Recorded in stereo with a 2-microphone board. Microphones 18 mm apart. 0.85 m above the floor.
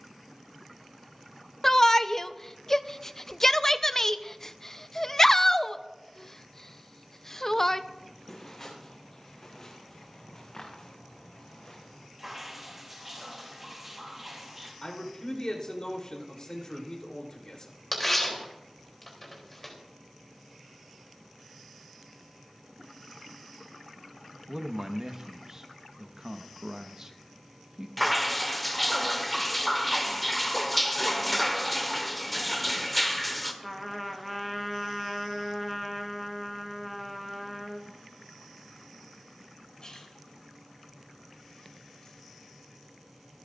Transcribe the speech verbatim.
Who are you? Get, get away from me! No! Who are you? I repudiate the notion of central heat altogether. One of my nephews, O'Connor Price, he...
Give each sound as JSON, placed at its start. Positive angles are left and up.
{"t": 1.6, "sound": "a shout", "side_deg": 20, "distance_m": 0.5}
{"t": 7.9, "sound": "footsteps", "side_deg": 25, "distance_m": 5.5}
{"t": 12.2, "sound": "dripping", "side_deg": -10, "distance_m": 4.5}
{"t": 14.8, "sound": "a man speaking", "side_deg": 35, "distance_m": 3.0}
{"t": 17.9, "sound": "tearing paper", "side_deg": 15, "distance_m": 3.0}
{"t": 24.5, "sound": "a man speaking", "side_deg": -30, "distance_m": 1.0}
{"t": 28.0, "sound": "dripping", "side_deg": 0, "distance_m": 1.2}
{"t": 33.6, "sound": "a trumpet", "side_deg": 0, "distance_m": 1.0}
{"t": 39.8, "sound": "a splash", "side_deg": 45, "distance_m": 5.5}